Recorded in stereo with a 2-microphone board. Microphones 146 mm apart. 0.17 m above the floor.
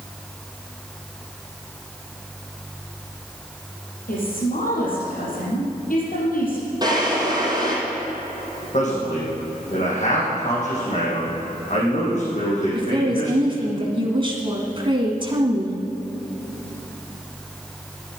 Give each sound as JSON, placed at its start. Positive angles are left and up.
{"t": 4.1, "sound": "a woman speaking", "side_deg": 70, "distance_m": 4.5}
{"t": 6.8, "sound": "a drawer", "side_deg": -25, "distance_m": 3.5}
{"t": 8.7, "sound": "a man speaking", "side_deg": 50, "distance_m": 6.0}
{"t": 12.8, "sound": "a woman speaking", "side_deg": -35, "distance_m": 1.4}